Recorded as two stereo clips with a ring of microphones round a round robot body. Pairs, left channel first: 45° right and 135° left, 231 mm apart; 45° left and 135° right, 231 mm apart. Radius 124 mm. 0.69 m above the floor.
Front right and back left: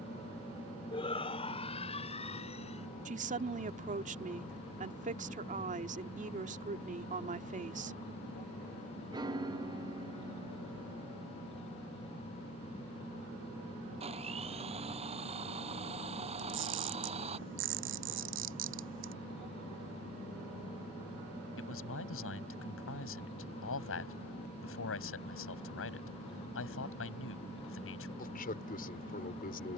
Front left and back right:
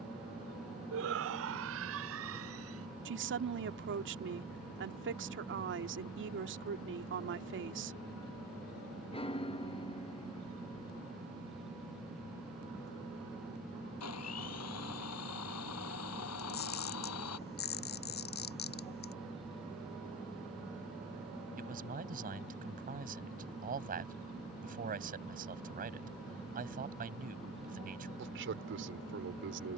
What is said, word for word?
She suddenly approached me and fixed her eyes in eager scrutiny on my face. It was my design to comprise in it all that, before I set myself to write it, I thought I knew of the nature. I'll check this infernal business.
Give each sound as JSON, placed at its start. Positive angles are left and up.
{"t": 0.9, "sound": "a shout", "azimuth_deg": -110}
{"t": 3.0, "sound": "a woman speaking", "azimuth_deg": -170}
{"t": 9.1, "sound": "a piano", "azimuth_deg": 80}
{"t": 14.0, "sound": "a blender", "azimuth_deg": 70}
{"t": 16.4, "sound": "a camera shutter", "azimuth_deg": 95}
{"t": 21.6, "sound": "a man speaking", "azimuth_deg": -80}
{"t": 28.2, "sound": "a man speaking", "azimuth_deg": -100}